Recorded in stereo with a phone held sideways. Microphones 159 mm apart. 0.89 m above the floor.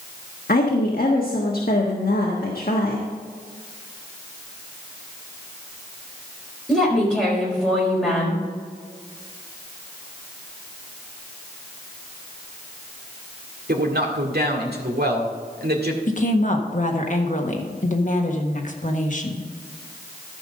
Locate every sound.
0.5 s a woman speaking: 70° left (ahead or behind), 1.3 m
6.7 s a woman speaking: 5° left (ahead or behind), 4 m
13.7 s a man speaking: 80° right, 2.0 m
16.1 s a woman speaking: 50° left (ahead or behind), 1.4 m